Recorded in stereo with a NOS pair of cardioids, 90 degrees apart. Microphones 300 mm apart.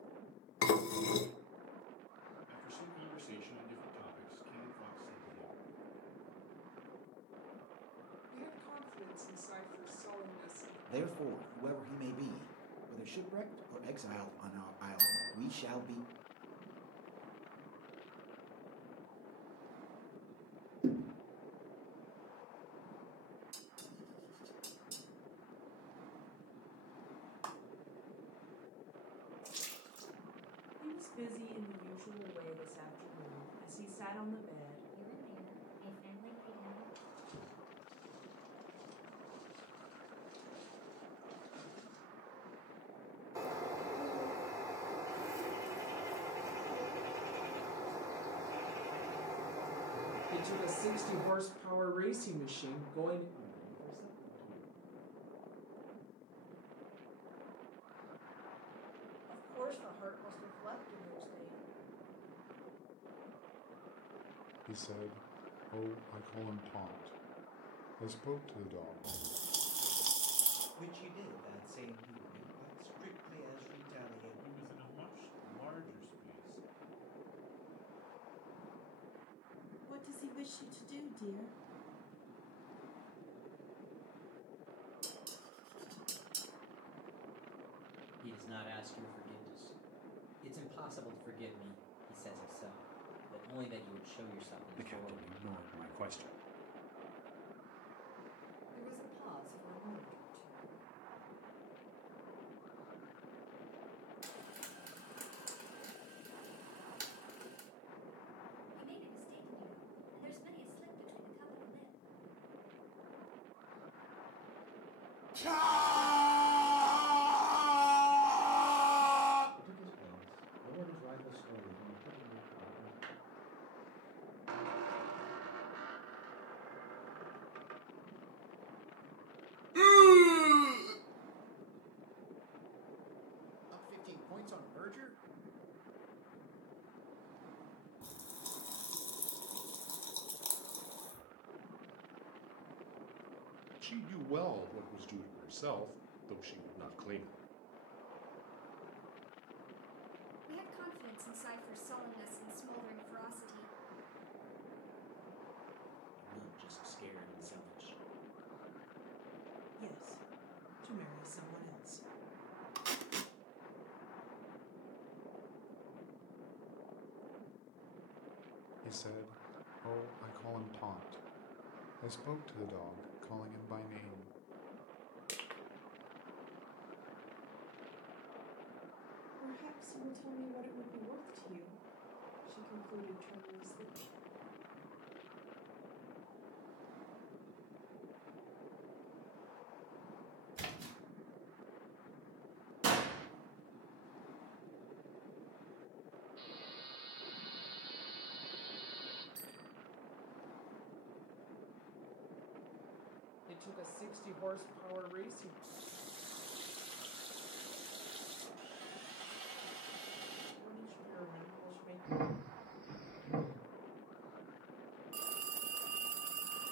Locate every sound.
0.6 s dishes clattering: 50° left, 0.6 m
2.5 s a man speaking: 60° right, 2.0 m
8.3 s a woman speaking: 40° right, 1.6 m
10.9 s a man speaking: 60° right, 0.8 m
15.0 s a bell: 45° right, 0.9 m
20.8 s a thud: 60° right, 1.7 m
23.5 s dishes clattering: 65° right, 1.8 m
27.4 s a clap: 20° right, 1.6 m
29.4 s a splash: 40° right, 1.7 m
30.8 s a woman speaking: 5° right, 1.7 m
35.0 s a woman speaking: 55° right, 1.6 m
37.0 s a drawer: 55° right, 1.6 m
43.4 s a bird: 10° right, 0.8 m
50.3 s a woman speaking: 50° right, 1.4 m
53.3 s a man speaking: 70° right, 0.8 m
59.3 s a woman speaking: 15° right, 1.6 m
64.7 s a man speaking: 25° left, 0.6 m
69.0 s a pop: 50° right, 1.0 m
70.8 s a man speaking: 25° right, 1.7 m
74.4 s a man speaking: 55° left, 0.6 m
79.9 s a woman speaking: 25° left, 0.8 m
85.0 s dishes clattering: 70° right, 1.0 m
88.2 s a man speaking: 5° right, 1.1 m
94.8 s a man speaking: 30° right, 0.5 m
98.7 s a woman speaking: 25° right, 1.1 m
104.2 s frying: 30° right, 1.6 m
108.8 s a woman speaking: 70° right, 2.0 m
115.3 s a scream: 5° right, 1.5 m
119.6 s a man speaking: 50° right, 1.1 m
123.0 s a squeak: 55° right, 0.6 m
129.8 s a scream: 40° right, 0.6 m
133.7 s a man speaking: 45° right, 0.8 m
138.0 s a pop: 5° left, 0.9 m
143.8 s a man speaking: 50° right, 0.7 m
150.5 s a woman speaking: 45° right, 1.1 m
156.2 s a man speaking: 20° right, 1.0 m
159.8 s a woman speaking: 60° right, 1.0 m
162.8 s tape being pulled: 40° right, 0.5 m
168.8 s a man speaking: 70° left, 0.5 m
175.3 s crushing: 5° right, 0.6 m
179.4 s a woman speaking: 25° right, 1.3 m
183.9 s a clunk: 20° right, 1.7 m
190.6 s a splash: 65° right, 2 m
192.8 s a gunshot: 55° right, 1.0 m
196.4 s a buzzer: 50° right, 1.8 m
199.3 s a bell: 65° right, 1.9 m
203.5 s a woman speaking: 5° right, 1.1 m
205.6 s a running tap: 20° right, 0.8 m
208.6 s sawing: 45° right, 0.9 m
210.6 s a woman speaking: 65° right, 1.9 m
212.1 s a crack: 30° right, 1.2 m
215.1 s a phone ringing: 65° right, 0.5 m